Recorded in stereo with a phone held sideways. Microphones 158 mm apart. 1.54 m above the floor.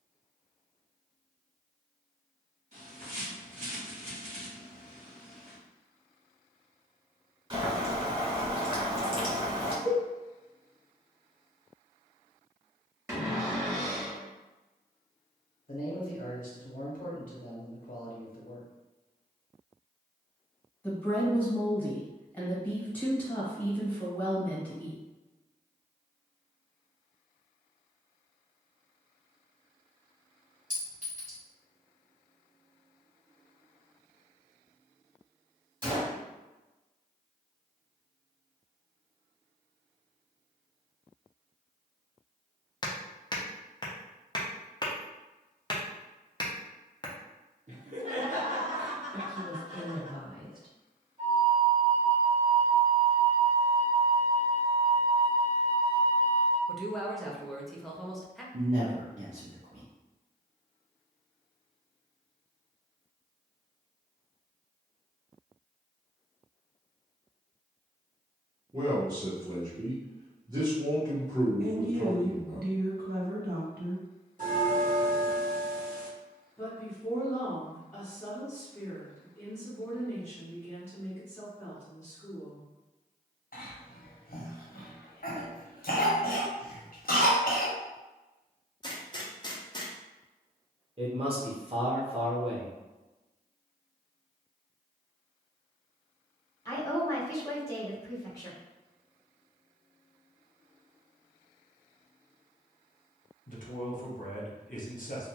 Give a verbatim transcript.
The name of the artist is more important to them than the quality of the work. The bread was moldy, and the beef too tough even for well men to eat. He was ill-advised. For two hours afterwards, he felt almost... Never, answered the queen. Well, said Fledgeby, this won't improve and with you, talking about. Dear clever doctor. But before long, a subtle spirit of insubordination began to make itself felt in the school. It must be far, far away. I owe my fishwife day to the prefecture. The toil for bread is incessant.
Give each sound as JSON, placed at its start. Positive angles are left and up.
{"t": 2.7, "sound": "a bird", "side_deg": -45, "distance_m": 1.6}
{"t": 7.5, "sound": "boiling", "side_deg": -30, "distance_m": 1.8}
{"t": 9.8, "sound": "a cowbell", "side_deg": 20, "distance_m": 0.5}
{"t": 13.1, "sound": "a cupboard door", "side_deg": -20, "distance_m": 1.1}
{"t": 15.7, "sound": "a man speaking", "side_deg": 60, "distance_m": 0.8}
{"t": 20.8, "sound": "a woman speaking", "side_deg": 10, "distance_m": 1.2}
{"t": 30.7, "sound": "a clink", "side_deg": -50, "distance_m": 1.2}
{"t": 35.8, "sound": "a gunshot", "side_deg": -30, "distance_m": 1.7}
{"t": 42.8, "sound": "hammering", "side_deg": 30, "distance_m": 0.6}
{"t": 47.7, "sound": "laughter", "side_deg": -50, "distance_m": 0.9}
{"t": 49.1, "sound": "a woman speaking", "side_deg": -70, "distance_m": 1.4}
{"t": 51.2, "sound": "a flute", "side_deg": -40, "distance_m": 1.3}
{"t": 56.7, "sound": "a man speaking", "side_deg": 0, "distance_m": 0.6}
{"t": 58.5, "sound": "a man speaking", "side_deg": -50, "distance_m": 0.6}
{"t": 68.7, "sound": "a man speaking", "side_deg": -25, "distance_m": 0.9}
{"t": 71.6, "sound": "a woman speaking", "side_deg": -80, "distance_m": 0.6}
{"t": 74.4, "sound": "a bell", "side_deg": -60, "distance_m": 1.0}
{"t": 76.6, "sound": "a woman speaking", "side_deg": 15, "distance_m": 0.8}
{"t": 83.5, "sound": "a cough", "side_deg": 65, "distance_m": 0.8}
{"t": 88.8, "sound": "a gunshot", "side_deg": 30, "distance_m": 0.6}
{"t": 91.0, "sound": "a man speaking", "side_deg": -35, "distance_m": 0.8}
{"t": 96.7, "sound": "a woman speaking", "side_deg": 20, "distance_m": 1.1}
{"t": 103.5, "sound": "a man speaking", "side_deg": 55, "distance_m": 0.8}